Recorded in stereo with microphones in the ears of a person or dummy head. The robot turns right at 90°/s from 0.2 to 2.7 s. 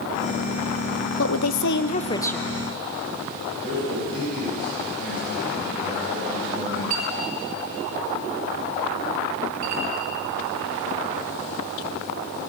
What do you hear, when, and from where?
1.2 s a woman speaking: 65° left, 0.5 m; by 2.5 s 170° right, 0.5 m
3.6 s a man speaking: 75° left (ahead or behind), 7.5 m
6.9 s a clink: 50° right (ahead or behind), 3.5 m